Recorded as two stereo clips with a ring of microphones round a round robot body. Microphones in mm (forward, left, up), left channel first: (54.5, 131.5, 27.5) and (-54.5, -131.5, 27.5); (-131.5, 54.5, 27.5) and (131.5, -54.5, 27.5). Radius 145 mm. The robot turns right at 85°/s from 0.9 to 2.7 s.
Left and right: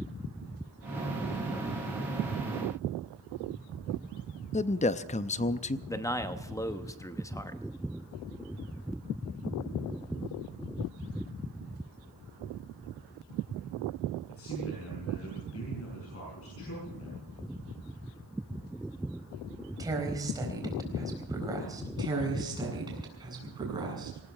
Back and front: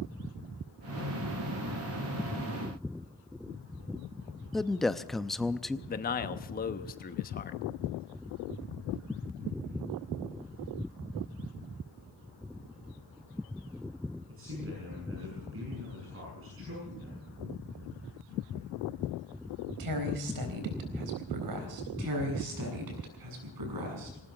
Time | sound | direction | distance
4.5 | a man speaking | 70° left | 0.6 m
5.9 | a man speaking | 140° left | 1.0 m
14.3 | a man speaking | 25° left | 6.5 m
19.8 | a woman speaking | 35° right | 4 m
22.0 | a woman speaking | 35° right | 6.5 m